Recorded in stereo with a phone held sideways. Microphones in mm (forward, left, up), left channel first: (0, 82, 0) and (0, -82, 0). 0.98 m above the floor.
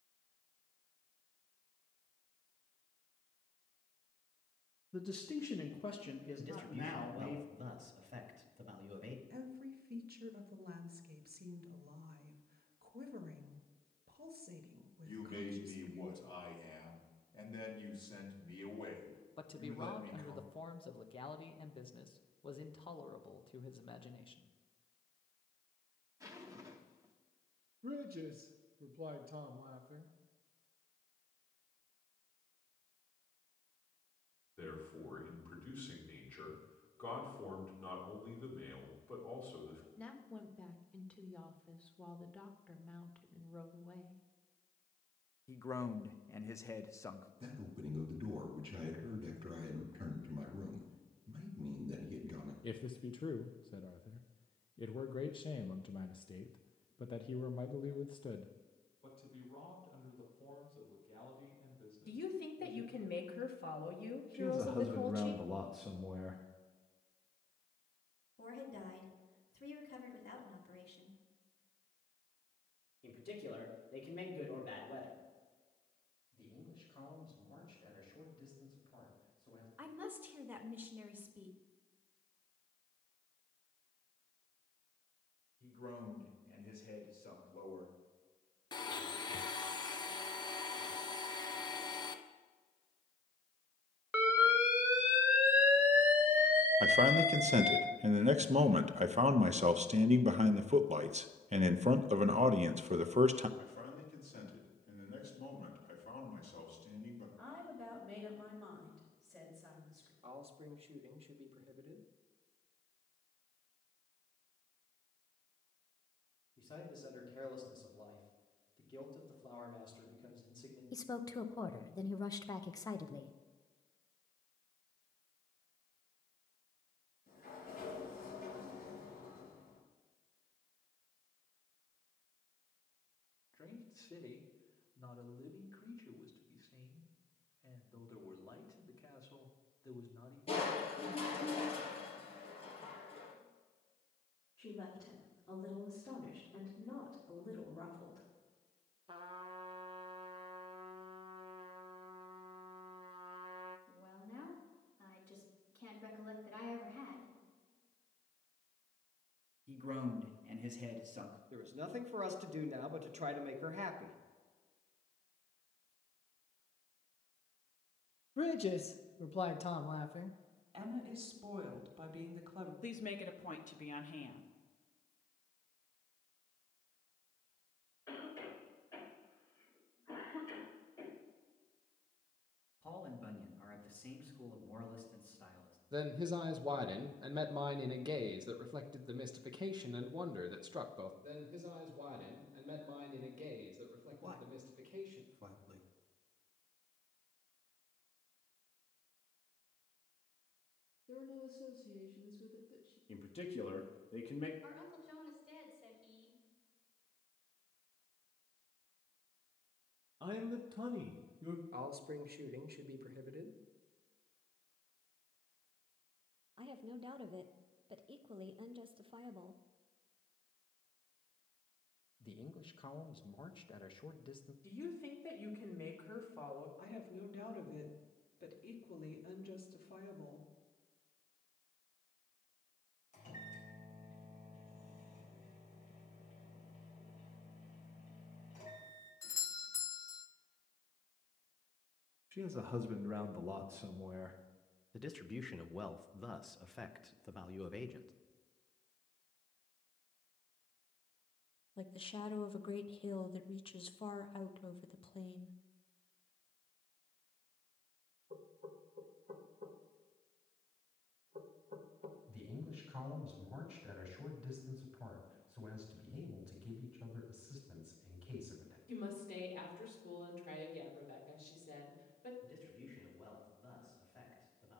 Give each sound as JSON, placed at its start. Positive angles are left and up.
{"t": 4.9, "sound": "a man speaking", "side_deg": -5, "distance_m": 0.8}
{"t": 6.4, "sound": "a man speaking", "side_deg": -45, "distance_m": 1.6}
{"t": 9.3, "sound": "a woman speaking", "side_deg": -70, "distance_m": 1.0}
{"t": 15.1, "sound": "a man speaking", "side_deg": 30, "distance_m": 2.0}
{"t": 19.4, "sound": "a man speaking", "side_deg": 30, "distance_m": 0.8}
{"t": 26.2, "sound": "a zipper", "side_deg": -20, "distance_m": 1.1}
{"t": 27.8, "sound": "a man speaking", "side_deg": -55, "distance_m": 0.7}
{"t": 34.6, "sound": "a man speaking", "side_deg": 10, "distance_m": 3.0}
{"t": 40.0, "sound": "a woman speaking", "side_deg": 10, "distance_m": 1.2}
{"t": 45.5, "sound": "a man speaking", "side_deg": 20, "distance_m": 0.5}
{"t": 47.4, "sound": "a man speaking", "side_deg": -35, "distance_m": 2.5}
{"t": 52.6, "sound": "a man speaking", "side_deg": 30, "distance_m": 0.5}
{"t": 59.0, "sound": "a man speaking", "side_deg": 35, "distance_m": 4.0}
{"t": 62.1, "sound": "a woman speaking", "side_deg": 75, "distance_m": 1.2}
{"t": 64.3, "sound": "a man speaking", "side_deg": 0, "distance_m": 0.9}
{"t": 68.4, "sound": "a woman speaking", "side_deg": 80, "distance_m": 2.0}
{"t": 73.0, "sound": "a man speaking", "side_deg": 65, "distance_m": 2.0}
{"t": 76.3, "sound": "a man speaking", "side_deg": 30, "distance_m": 4.5}
{"t": 79.8, "sound": "a woman speaking", "side_deg": -10, "distance_m": 1.3}
{"t": 85.6, "sound": "a man speaking", "side_deg": 80, "distance_m": 3.5}
{"t": 88.7, "sound": "a blender", "side_deg": 25, "distance_m": 0.7}
{"t": 94.1, "sound": "an alarm", "side_deg": -10, "distance_m": 1.2}
{"t": 96.8, "sound": "a man speaking", "side_deg": -45, "distance_m": 0.5}
{"t": 103.6, "sound": "a man speaking", "side_deg": 70, "distance_m": 3.0}
{"t": 107.4, "sound": "a woman speaking", "side_deg": 5, "distance_m": 4.0}
{"t": 110.2, "sound": "a man speaking", "side_deg": -35, "distance_m": 1.1}
{"t": 116.6, "sound": "a man speaking", "side_deg": 30, "distance_m": 3.0}
{"t": 120.9, "sound": "a woman speaking", "side_deg": 20, "distance_m": 0.7}
{"t": 127.3, "sound": "a sliding door", "side_deg": 60, "distance_m": 4.5}
{"t": 133.5, "sound": "a man speaking", "side_deg": 20, "distance_m": 1.7}
{"t": 140.5, "sound": "crushing", "side_deg": 35, "distance_m": 3.5}
{"t": 144.6, "sound": "a woman speaking", "side_deg": 25, "distance_m": 2.5}
{"t": 149.1, "sound": "a trumpet", "side_deg": -30, "distance_m": 0.6}
{"t": 153.9, "sound": "a woman speaking", "side_deg": 15, "distance_m": 4.0}
{"t": 159.7, "sound": "a man speaking", "side_deg": -50, "distance_m": 1.7}
{"t": 161.5, "sound": "a man speaking", "side_deg": -45, "distance_m": 0.9}
{"t": 168.4, "sound": "a man speaking", "side_deg": 40, "distance_m": 0.5}
{"t": 170.7, "sound": "a woman speaking", "side_deg": -35, "distance_m": 1.5}
{"t": 172.8, "sound": "a woman speaking", "side_deg": 50, "distance_m": 1.1}
{"t": 178.1, "sound": "a cough", "side_deg": 20, "distance_m": 4.0}
{"t": 182.8, "sound": "a man speaking", "side_deg": 10, "distance_m": 1.9}
{"t": 185.9, "sound": "a man speaking", "side_deg": -25, "distance_m": 0.6}
{"t": 191.2, "sound": "a man speaking", "side_deg": -50, "distance_m": 1.3}
{"t": 194.2, "sound": "a man speaking", "side_deg": -40, "distance_m": 1.1}
{"t": 201.1, "sound": "a woman speaking", "side_deg": 70, "distance_m": 1.7}
{"t": 203.1, "sound": "a man speaking", "side_deg": 40, "distance_m": 1.0}
{"t": 204.6, "sound": "a woman speaking", "side_deg": -5, "distance_m": 4.0}
{"t": 210.2, "sound": "a man speaking", "side_deg": -30, "distance_m": 0.8}
{"t": 211.7, "sound": "a man speaking", "side_deg": -70, "distance_m": 0.9}
{"t": 216.6, "sound": "a woman speaking", "side_deg": -35, "distance_m": 0.6}
{"t": 222.2, "sound": "a man speaking", "side_deg": 30, "distance_m": 0.8}
{"t": 224.6, "sound": "a woman speaking", "side_deg": 15, "distance_m": 2.0}
{"t": 226.8, "sound": "a woman speaking", "side_deg": 65, "distance_m": 1.8}
{"t": 233.1, "sound": "a microwave", "side_deg": 50, "distance_m": 3.5}
{"t": 239.2, "sound": "a doorbell", "side_deg": 20, "distance_m": 0.8}
{"t": 242.3, "sound": "a man speaking", "side_deg": -15, "distance_m": 0.9}
{"t": 244.9, "sound": "a man speaking", "side_deg": 0, "distance_m": 0.6}
{"t": 251.8, "sound": "a woman speaking", "side_deg": 35, "distance_m": 0.6}
{"t": 258.3, "sound": "knocking", "side_deg": -60, "distance_m": 1.1}
{"t": 262.3, "sound": "a man speaking", "side_deg": -5, "distance_m": 4.0}
{"t": 268.9, "sound": "a woman speaking", "side_deg": 65, "distance_m": 3.0}
{"t": 272.4, "sound": "a man speaking", "side_deg": 5, "distance_m": 4.0}